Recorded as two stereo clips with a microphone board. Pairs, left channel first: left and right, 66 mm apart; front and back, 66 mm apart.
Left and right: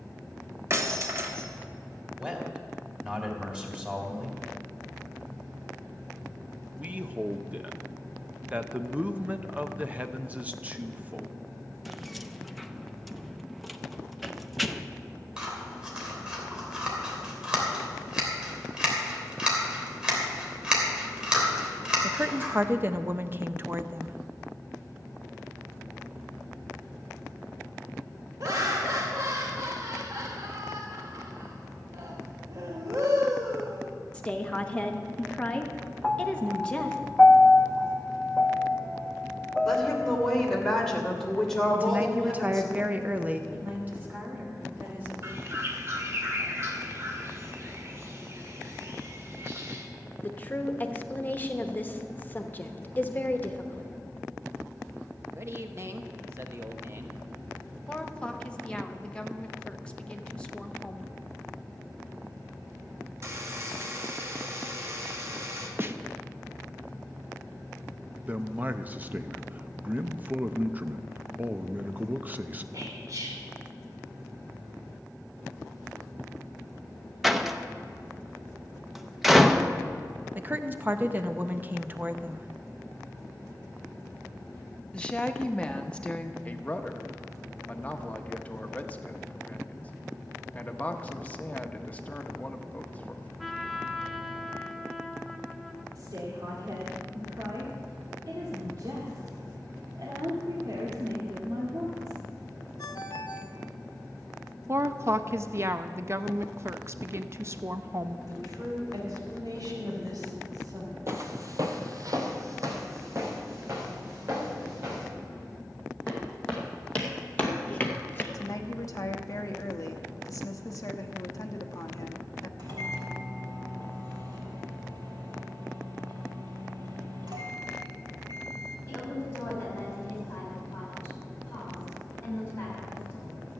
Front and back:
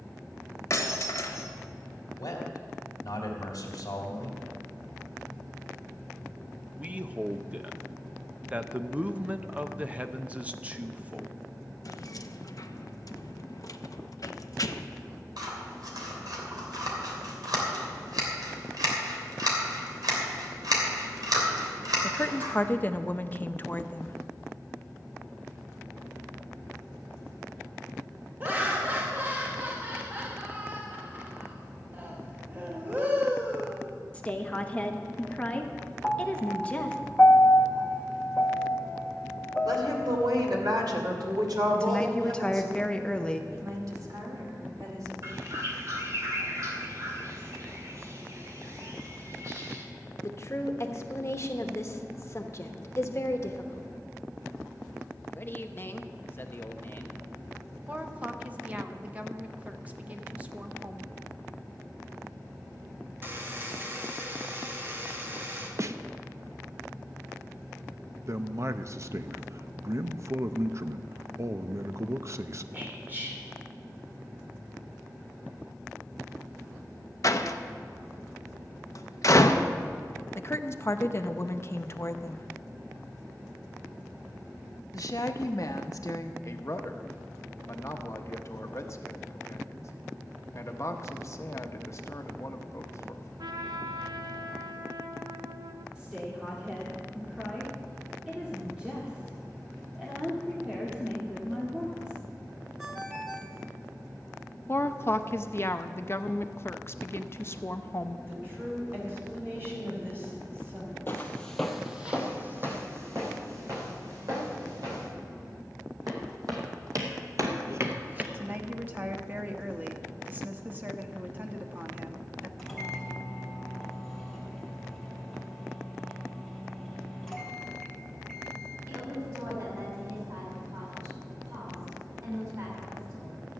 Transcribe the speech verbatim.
Well, nodded Mercer solemnly. We hold then that the movement of the heavens is twofold. The curtains parted and a woman came toward them. Stay, hothead, he cried. It isn't Jeff. Let him the way and imagine unto which our Tonight he retired very early. The true explanation of this subject is very difficult. Good evening, said the old man. Four o'clock is the hour the government clerks begin to swarm home. Their mightiest estate, brim full of nutriment, all the medical books say so. The curtains parted and a woman came toward them. The shaggy man staring a rudder, a novel idea to our redskin companions, and a box of sand in the stern of one of the boats were. Stay, hothead, he cried. It isn't jest, and prepare to make good my promise. Four o'clock is the hour the government clerks begin to swarm home. The true explanation of this subject. Tonight he retired very early, dismissed the servant who attended upon him.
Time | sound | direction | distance
0.7 | breaking glass | 45° right | 1.6 m
2.2 | a man speaking | 15° right | 2.5 m
6.8 | a man speaking | 135° right | 0.6 m
11.8 | keys jangling | straight ahead | 0.6 m
15.4 | scissors | 165° right | 3 m
22.0 | a woman speaking | 50° right | 0.5 m
28.4 | laughter | 120° right | 0.9 m
34.1 | a woman speaking | 40° left | 0.9 m
36.0 | a piano | 25° left | 0.8 m
39.6 | a woman speaking | 175° left | 2.5 m
41.8 | a woman speaking | 60° right | 0.7 m
43.5 | a woman speaking | 155° right | 3 m
45.2 | a bird | 140° right | 1.9 m
50.2 | a woman speaking | 30° left | 1.1 m
55.3 | a man speaking | 50° right | 0.9 m
57.9 | a woman speaking | 145° left | 0.9 m
63.2 | a buzzer | 130° right | 1.8 m
65.8 | a snare drum | 140° right | 0.5 m
68.3 | a man speaking | 150° right | 0.5 m
72.7 | whispering | 125° right | 3.5 m
77.2 | a door slam | 5° right | 0.7 m
80.3 | a woman speaking | 35° right | 0.7 m
84.9 | a woman speaking | 15° left | 1.0 m
86.5 | a man speaking | 25° left | 0.9 m
93.4 | a trumpet | straight behind | 0.7 m
96.0 | a woman speaking | 105° right | 1.9 m
102.8 | a ringtone | 95° left | 1.1 m
104.7 | a woman speaking | 45° right | 0.5 m
108.3 | a woman speaking | 125° right | 4 m
111.1 | footsteps | 50° right | 1.5 m
116.1 | footsteps | 165° left | 3 m
118.3 | a woman speaking | 120° left | 1.1 m
122.6 | a microwave | 90° right | 3 m
128.9 | a woman speaking | 150° left | 6 m